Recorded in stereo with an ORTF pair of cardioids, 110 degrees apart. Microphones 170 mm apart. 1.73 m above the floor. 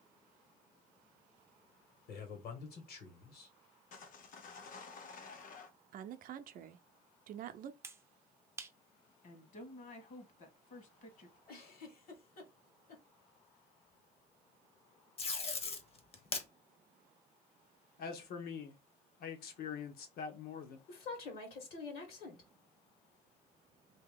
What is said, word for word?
They have abundance of trees. On the contrary, do not look... And don't I hope that first picture... As for me, I experienced that more than... You flatter my Castilian accent.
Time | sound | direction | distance
2.1 | a man speaking | 65° left | 1.6 m
3.9 | sawing | 55° left | 0.8 m
5.9 | a woman speaking | 55° right | 0.6 m
7.8 | a finger snap | 15° right | 0.5 m
9.2 | a woman speaking | 50° left | 1.4 m
11.5 | a giggle | 60° left | 1.4 m
15.2 | tape being pulled | 35° left | 0.9 m
18.0 | a man speaking | 65° left | 1.0 m
20.9 | a woman speaking | 70° left | 1.5 m